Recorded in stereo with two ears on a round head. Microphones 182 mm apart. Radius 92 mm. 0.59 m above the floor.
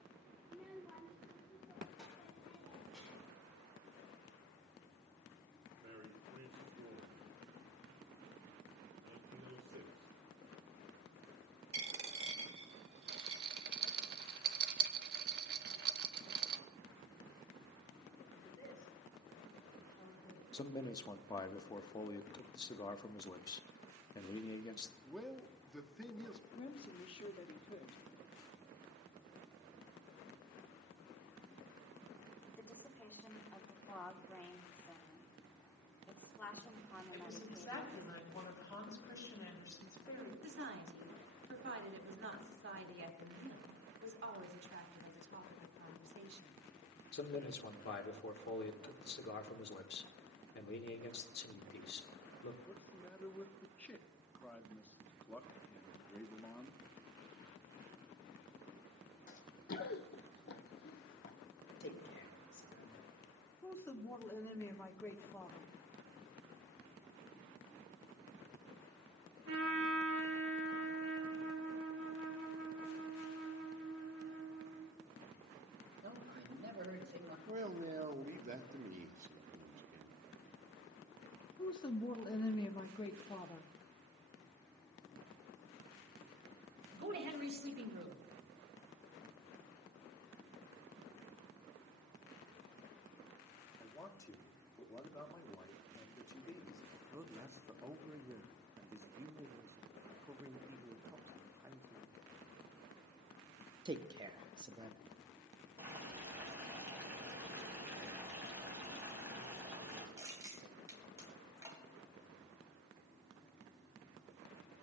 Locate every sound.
0.5 s a child speaking: 5° right (ahead or behind), 0.5 m; by 3.4 s centre (ahead or behind), 3.5 m
5.8 s a man speaking: 50° right (ahead or behind), 1.5 m
11.7 s a dropped coin: 30° right (ahead or behind), 0.7 m
13.1 s a rattle: 50° right (ahead or behind), 0.7 m
18.3 s a woman speaking: 20° left (ahead or behind), 3.5 m
20.5 s a man speaking: 20° left (ahead or behind), 0.6 m
25.0 s a man speaking: centre (ahead or behind), 0.7 m
26.5 s a woman speaking: 25° left (ahead or behind), 0.8 m
32.5 s a woman speaking: 10° left (ahead or behind), 1.4 m
37.1 s a woman speaking: 20° left (ahead or behind), 4 m
40.4 s a woman speaking: 55° right (ahead or behind), 1.3 m
47.1 s a man speaking: 55° left (ahead or behind), 1.4 m
52.7 s a man speaking: 5° left (ahead or behind), 0.6 m
59.3 s running footsteps: 40° left (ahead or behind), 1.3 m
61.8 s a man speaking: 60° left (ahead or behind), 2.5 m
63.6 s a woman speaking: 15° left (ahead or behind), 1.1 m
69.5 s a trumpet: 60° right (ahead or behind), 4 m
76.0 s a man speaking: 50° right (ahead or behind), 2.5 m
77.5 s a man speaking: 40° right (ahead or behind), 0.9 m
81.6 s a woman speaking: 20° left (ahead or behind), 0.6 m
86.9 s a woman speaking: 50° right (ahead or behind), 1.8 m
93.8 s a man speaking: 15° left (ahead or behind), 0.7 m
96.9 s a man speaking: 15° right (ahead or behind), 0.6 m
103.8 s a man speaking: 20° right (ahead or behind), 0.6 m
105.8 s boiling: 10° right (ahead or behind), 3 m
110.2 s crushing: 15° right (ahead or behind), 3 m